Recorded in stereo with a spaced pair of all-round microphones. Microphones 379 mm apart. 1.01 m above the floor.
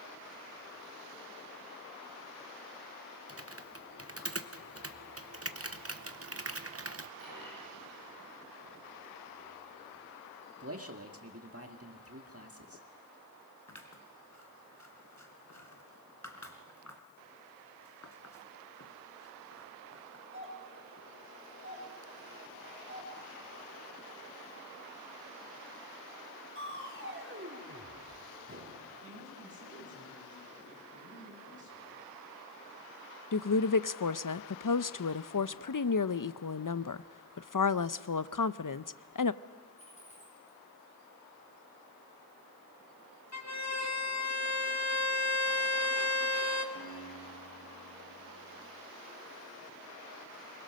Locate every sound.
3.3 s typing on a keyboard: 40° right (ahead or behind), 0.8 m
7.2 s a dropped coin: 75° left (ahead or behind), 7 m
10.6 s a man speaking: 40° right (ahead or behind), 1.9 m
13.7 s scissors: 50° left (ahead or behind), 2 m
20.3 s a doorbell: 20° right (ahead or behind), 4.5 m
26.6 s crushing: 35° right (ahead or behind), 3.5 m
29.0 s a woman speaking: 85° left, 6 m
33.3 s a woman speaking: 60° left (ahead or behind), 0.6 m
39.8 s a dropped coin: 20° left (ahead or behind), 6 m
43.3 s a violin: 45° left (ahead or behind), 1.3 m
46.8 s a guitar: 60° left (ahead or behind), 10 m